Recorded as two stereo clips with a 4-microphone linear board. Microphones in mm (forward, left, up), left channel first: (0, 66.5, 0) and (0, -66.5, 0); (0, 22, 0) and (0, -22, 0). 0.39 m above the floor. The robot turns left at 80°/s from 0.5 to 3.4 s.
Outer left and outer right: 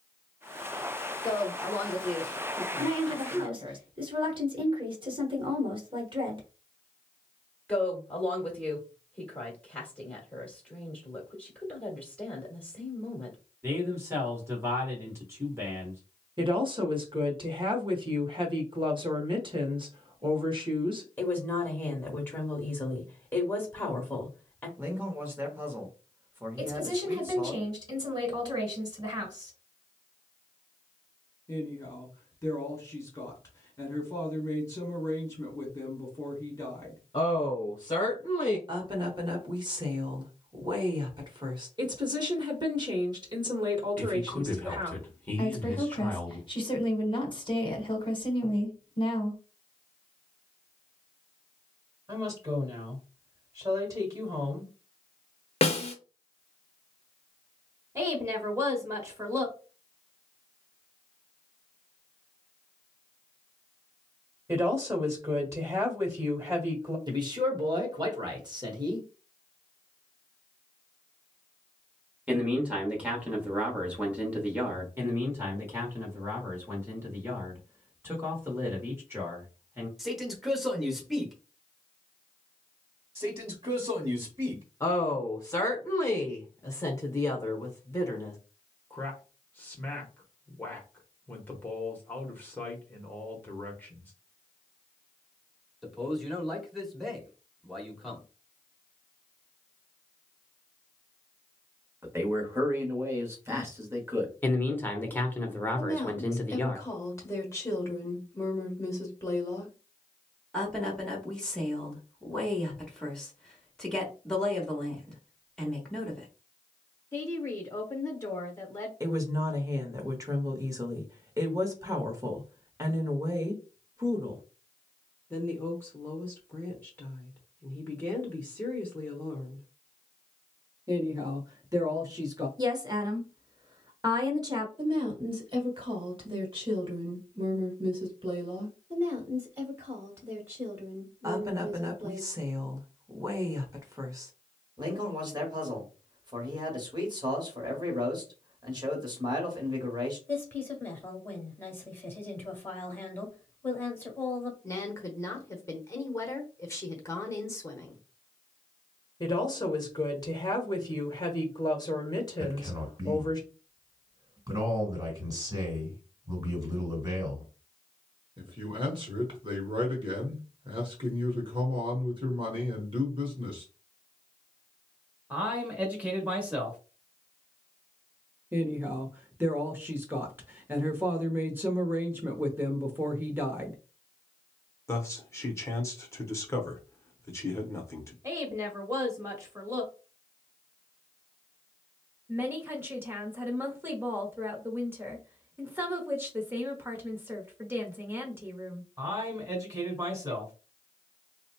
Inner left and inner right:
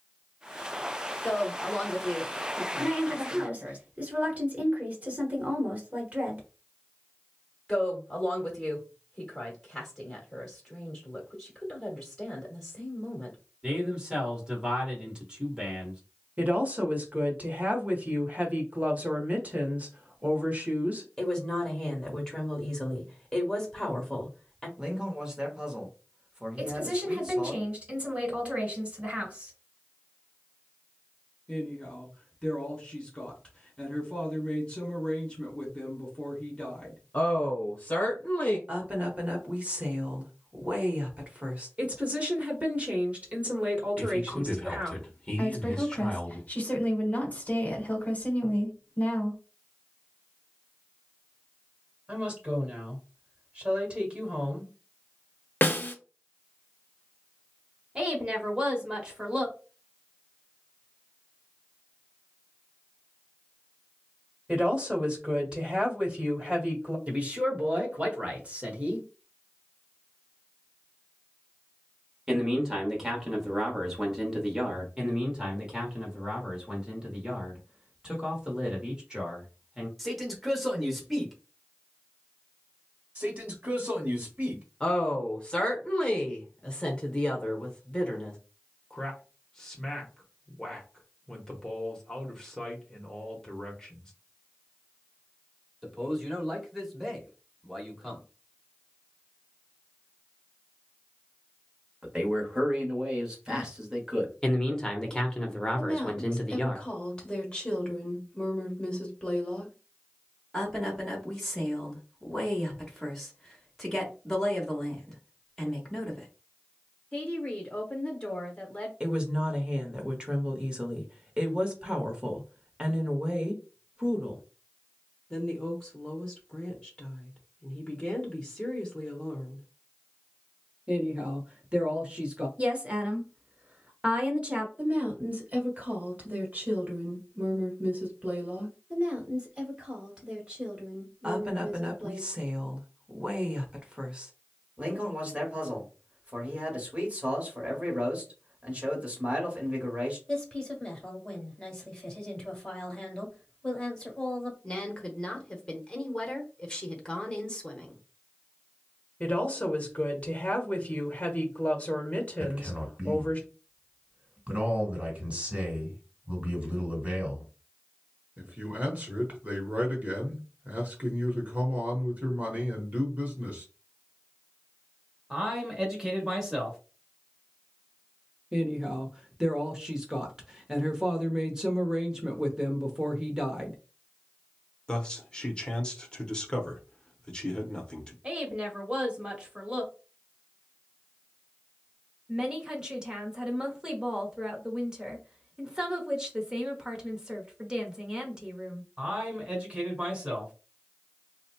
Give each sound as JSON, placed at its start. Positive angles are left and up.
{"t": 1.2, "sound": "a woman speaking", "side_deg": 35, "distance_m": 1.0}
{"t": 2.8, "sound": "a woman speaking", "azimuth_deg": -40, "distance_m": 1.1}
{"t": 7.7, "sound": "a woman speaking", "side_deg": 10, "distance_m": 1.4}
{"t": 13.6, "sound": "a man speaking", "side_deg": -20, "distance_m": 1.3}
{"t": 16.4, "sound": "a woman speaking", "side_deg": -35, "distance_m": 0.9}
{"t": 21.2, "sound": "a woman speaking", "side_deg": 15, "distance_m": 1.2}
{"t": 24.8, "sound": "a man speaking", "side_deg": -15, "distance_m": 1.0}
{"t": 26.6, "sound": "a woman speaking", "side_deg": -30, "distance_m": 2.0}
{"t": 31.5, "sound": "a woman speaking", "side_deg": 20, "distance_m": 1.6}
{"t": 37.1, "sound": "a woman speaking", "side_deg": 35, "distance_m": 1.0}
{"t": 38.7, "sound": "a woman speaking", "side_deg": -35, "distance_m": 1.1}
{"t": 41.8, "sound": "a woman speaking", "side_deg": -30, "distance_m": 1.1}
{"t": 44.0, "sound": "a man speaking", "side_deg": 15, "distance_m": 1.2}
{"t": 45.4, "sound": "a woman speaking", "side_deg": 35, "distance_m": 1.1}
{"t": 52.1, "sound": "a woman speaking", "side_deg": -25, "distance_m": 1.8}
{"t": 55.6, "sound": "a snare drum", "side_deg": 45, "distance_m": 0.6}
{"t": 58.0, "sound": "a woman speaking", "side_deg": -20, "distance_m": 1.2}
{"t": 64.5, "sound": "a woman speaking", "side_deg": -20, "distance_m": 1.7}
{"t": 67.1, "sound": "a man speaking", "side_deg": -30, "distance_m": 1.1}
{"t": 72.3, "sound": "a man speaking", "side_deg": -10, "distance_m": 1.1}
{"t": 75.0, "sound": "a man speaking", "side_deg": -15, "distance_m": 1.2}
{"t": 80.0, "sound": "a man speaking", "side_deg": 0, "distance_m": 1.0}
{"t": 83.2, "sound": "a man speaking", "side_deg": -40, "distance_m": 1.2}
{"t": 84.8, "sound": "a woman speaking", "side_deg": 25, "distance_m": 1.0}
{"t": 88.9, "sound": "a man speaking", "side_deg": 15, "distance_m": 0.9}
{"t": 95.8, "sound": "a man speaking", "side_deg": 0, "distance_m": 1.2}
{"t": 102.0, "sound": "a man speaking", "side_deg": -20, "distance_m": 1.1}
{"t": 104.4, "sound": "a man speaking", "side_deg": 15, "distance_m": 0.9}
{"t": 105.8, "sound": "a woman speaking", "side_deg": 20, "distance_m": 1.2}
{"t": 110.5, "sound": "a woman speaking", "side_deg": 5, "distance_m": 1.1}
{"t": 117.1, "sound": "a woman speaking", "side_deg": 20, "distance_m": 0.9}
{"t": 119.0, "sound": "a woman speaking", "side_deg": -25, "distance_m": 1.0}
{"t": 125.3, "sound": "a woman speaking", "side_deg": 15, "distance_m": 0.9}
{"t": 130.9, "sound": "a woman speaking", "side_deg": -25, "distance_m": 0.9}
{"t": 132.6, "sound": "a woman speaking", "side_deg": -25, "distance_m": 0.8}
{"t": 134.8, "sound": "a woman speaking", "side_deg": -40, "distance_m": 1.4}
{"t": 138.9, "sound": "a woman speaking", "side_deg": -20, "distance_m": 1.6}
{"t": 141.2, "sound": "a woman speaking", "side_deg": -25, "distance_m": 0.9}
{"t": 144.8, "sound": "a man speaking", "side_deg": -30, "distance_m": 1.3}
{"t": 150.3, "sound": "a woman speaking", "side_deg": 15, "distance_m": 1.4}
{"t": 154.6, "sound": "a woman speaking", "side_deg": 20, "distance_m": 0.9}
{"t": 159.2, "sound": "a woman speaking", "side_deg": 30, "distance_m": 1.0}
{"t": 162.4, "sound": "a man speaking", "side_deg": -25, "distance_m": 1.9}
{"t": 168.4, "sound": "a man speaking", "side_deg": -35, "distance_m": 1.0}
{"t": 175.3, "sound": "a man speaking", "side_deg": -10, "distance_m": 1.2}
{"t": 178.5, "sound": "a woman speaking", "side_deg": -15, "distance_m": 0.7}
{"t": 184.9, "sound": "a man speaking", "side_deg": 20, "distance_m": 0.8}
{"t": 188.2, "sound": "a woman speaking", "side_deg": -20, "distance_m": 1.2}
{"t": 192.3, "sound": "a woman speaking", "side_deg": -15, "distance_m": 0.9}
{"t": 199.0, "sound": "a man speaking", "side_deg": -20, "distance_m": 1.8}